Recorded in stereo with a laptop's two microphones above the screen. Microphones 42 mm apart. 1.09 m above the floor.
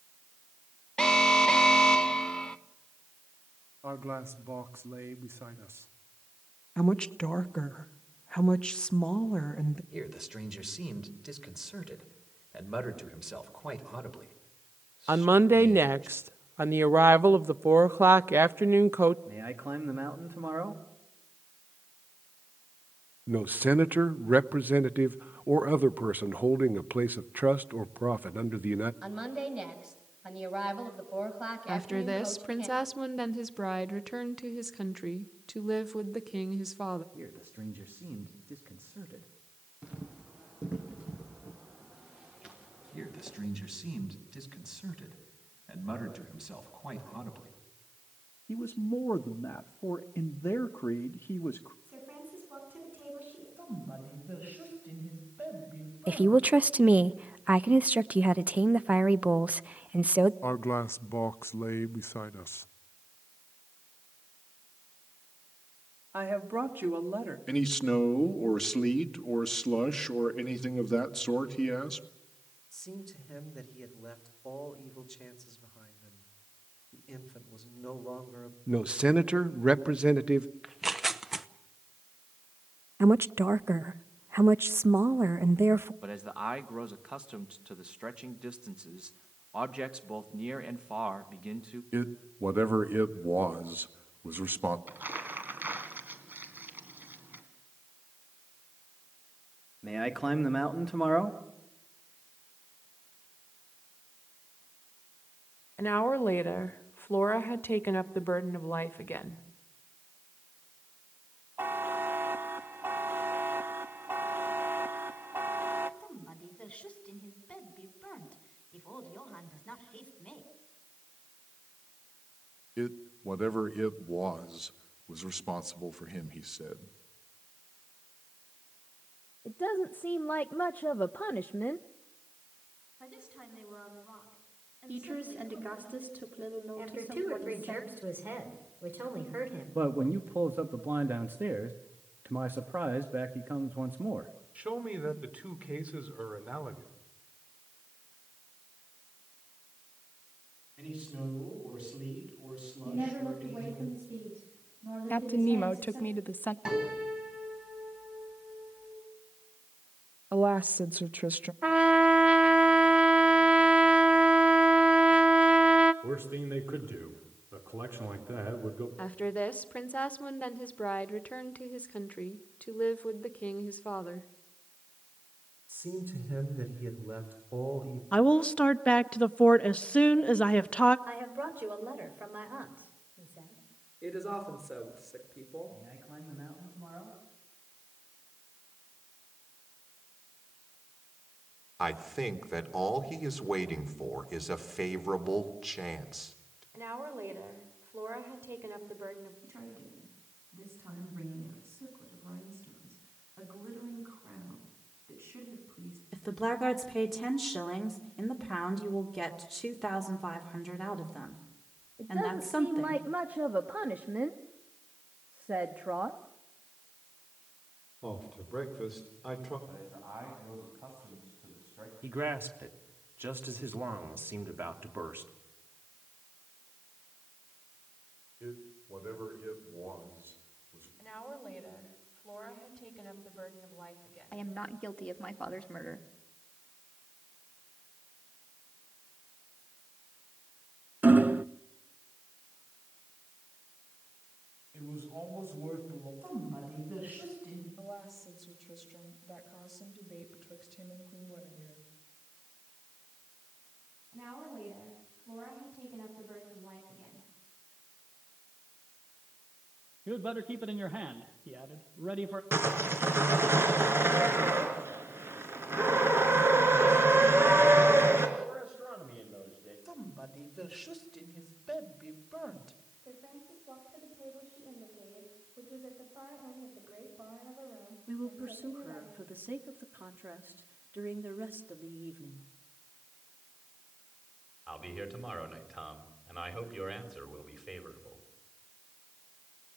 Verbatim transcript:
Our glass box lay beside us. How much darker, how much smaller, and... Here the stranger seemed disconcerted, and muttered to himself quite audibly. On Monday next, on the arrival of the four o'clock afternoon coach... May I climb the mountain tomorrow? No senator, representative, or other person holding a place of trust or profit under the United... On Monday next, on the arrival of the four o'clock afternoon... After this, Prince Asmund and his bride returned to his country to live with the king his father. Here the stranger seemed disconcerted. Here the stranger seemed disconcerted, and muttered to himself quite audibly. He was more than that, for in their creed he was... Sir Francis walked to the table sheet. If you will trust me, I can instruct you how to tame the fiery bulls, and so... Our glass box lay beside us. I have brought you a letter. Any snow, or sleet, or slush, or anything of that sort, he asked. It seemed to him that he had left all evil chances behind him. The infant was no longer... A... No senator, representative... How much darker, how much smaller, and therefore... But as the eye grows accustomed to the stretching distances, objects both near and far begin to... It, whatever it was, was responsible. May I climb the mountain tomorrow? An hour later, Flora had taken up the burden of life again. Somebody will just in his bed be burnt if old Johann does not haste me. It, whatever it was, was responsible for him, he said. It doesn't seem like much of a punishment. By this time they were on the rock. Petrus and Augustus took little notice. After two or three jerks to his head, which only hurt him. But when you pulls up the blind downstairs, to my surprise, back he comes once more. Show me that the two cases are analogous. Any snow or sleet or slush. He never looked away from his feet. Nor Captain Nemo took me to the sun. Alas, said Sir Tristram. Worst thing they could do. A collection like that would go... After this, Prince Asmund and his bride returned to his country to live with the king his father. It seemed to him that he had left all evil... I will start back to the fort as soon as I have talked... I have brought you a letter from my aunt, he said. It is often so with sick people. May I climb the mountain tomorrow? I think that all he is waiting for is a favorable chance. An hour later, Flora had taken up the burden of... He tried again, this time bringing out a circlet of rhinestones, a glittering crown that should have pleased... If the blackguards pay ten shillings in the pound, you will get two thousand five hundred out of them. It and doesn't that's something. Seem like much of a punishment, said Trot. Off to breakfast, I trot... As I was accustomed... He grasped it, just as his lungs seemed about to burst. It, whatever it was, was... An hour later, Flora had taken up the burden of life again. I am not guilty of my father's murder. It was almost worth the roll. Somebody will shift in. Alas, said Sir Tristram, that caused some debate betwixt him and Queen Guinevere. An hour later, Flora had taken up the burden of life again. You had better keep it in your hand, he added, ready for... For astronomy in those days. Somebody will just in his bed be burnt. Sir Francis walked to the table she indicated, which was at the far end of the great barn of a room. We will pursue her for the sake of the contrast during the rest of the evening. I'll be here tomorrow night, Tom, and I hope your answer will be favorable.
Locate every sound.
1.0 s an alarm: 20° left (ahead or behind), 1.3 m
3.8 s a man speaking: 80° right, 1.7 m
6.8 s a woman speaking: 25° left (ahead or behind), 0.8 m
9.9 s a man speaking: 10° right (ahead or behind), 4 m
15.1 s a woman speaking: 70° right (ahead or behind), 0.6 m
19.3 s a man speaking: 75° right (ahead or behind), 2.5 m
23.3 s a man speaking: 45° right (ahead or behind), 0.8 m
29.0 s a woman speaking: 20° right (ahead or behind), 7.5 m
31.7 s a woman speaking: 5° right (ahead or behind), 0.8 m
37.1 s a man speaking: 70° right (ahead or behind), 1.7 m
39.8 s footsteps: 35° right (ahead or behind), 3.5 m; by 43.4 s 25° right (ahead or behind), 9 m
42.9 s a man speaking: 15° right (ahead or behind), 8 m
48.5 s a man speaking: 80° left, 0.7 m
51.9 s a woman speaking: 50° right (ahead or behind), 9 m
53.6 s a woman speaking: 45° right (ahead or behind), 5 m
56.1 s a woman speaking: 35° right (ahead or behind), 0.8 m
60.4 s a man speaking: 80° left, 0.5 m
66.1 s a woman speaking: 55° right (ahead or behind), 1.7 m
67.5 s a man speaking: 10° left (ahead or behind), 2 m
72.7 s a man speaking: 10° left (ahead or behind), 1.7 m
78.7 s a man speaking: 25° right (ahead or behind), 1.0 m
80.6 s tearing paper: 10° right (ahead or behind), 1.2 m
83.0 s a woman speaking: 75° right (ahead or behind), 0.6 m
86.0 s a man speaking: 20° right (ahead or behind), 1.2 m
91.9 s a man speaking: 55° right (ahead or behind), 1.6 m
94.9 s crumpling: 55° right (ahead or behind), 2 m
99.8 s a man speaking: 10° left (ahead or behind), 1.3 m
105.8 s a woman speaking: 65° left (ahead or behind), 1.0 m
111.6 s a buzzer: 60° right (ahead or behind), 1.4 m
116.0 s a woman speaking: 25° left (ahead or behind), 4.5 m
122.8 s a man speaking: 15° right (ahead or behind), 1.5 m
129.4 s a woman speaking: 45° left (ahead or behind), 0.6 m
133.0 s a woman speaking: 25° right (ahead or behind), 9.5 m
134.9 s a woman speaking: 45° right (ahead or behind), 2.5 m
136.8 s a woman speaking: 55° right (ahead or behind), 4 m
139.8 s a man speaking: 60° right (ahead or behind), 1.3 m
144.6 s a man speaking: 35° right (ahead or behind), 3 m
150.8 s a man speaking: 30° right (ahead or behind), 10 m
152.8 s a woman speaking: 70° right (ahead or behind), 7 m
155.1 s a woman speaking: 50° left (ahead or behind), 0.8 m
156.7 s a piano: 20° right (ahead or behind), 9.5 m
160.3 s a woman speaking: 40° right (ahead or behind), 0.8 m
161.6 s a trumpet: 30° right (ahead or behind), 0.9 m
166.0 s a man speaking: 75° right (ahead or behind), 3 m
169.0 s a woman speaking: 35° left (ahead or behind), 1.1 m
175.7 s a man speaking: 55° right (ahead or behind), 4 m
178.1 s a woman speaking: 25° left (ahead or behind), 1.1 m
181.1 s a woman speaking: 50° right (ahead or behind), 5 m
184.0 s a woman speaking: centre (ahead or behind), 4 m
185.7 s a man speaking: 50° right (ahead or behind), 8.5 m
191.8 s a man speaking: 5° right (ahead or behind), 3 m
196.7 s a woman speaking: 85° right, 3.5 m
199.4 s a woman speaking: 85° right, 9 m
206.1 s a woman speaking: centre (ahead or behind), 2.5 m
212.0 s a woman speaking: 45° right (ahead or behind), 1.3 m
218.0 s a man speaking: 5° right (ahead or behind), 4 m
219.7 s a man speaking: 85° right, 7.5 m
222.0 s a man speaking: 65° right (ahead or behind), 3 m
228.4 s a man speaking: 65° right (ahead or behind), 5 m
231.0 s a woman speaking: 10° left (ahead or behind), 7 m
234.3 s a woman speaking: 25° left (ahead or behind), 2 m
241.0 s hammering: 45° right (ahead or behind), 0.6 m
244.7 s a man speaking: 75° right (ahead or behind), 8.5 m
246.2 s a woman speaking: 45° right (ahead or behind), 10 m
247.8 s a woman speaking: centre (ahead or behind), 6.5 m
254.1 s a woman speaking: 55° right (ahead or behind), 9.5 m
260.1 s a man speaking: 30° right (ahead or behind), 1.3 m
262.5 s sawing: 75° right (ahead or behind), 3.5 m
268.4 s a man speaking: 35° right (ahead or behind), 5.5 m
269.9 s a woman speaking: centre (ahead or behind), 2.5 m
273.0 s a woman speaking: 75° right (ahead or behind), 6 m
278.1 s a woman speaking: 60° right (ahead or behind), 2.5 m
284.7 s a man speaking: 10° right (ahead or behind), 3.5 m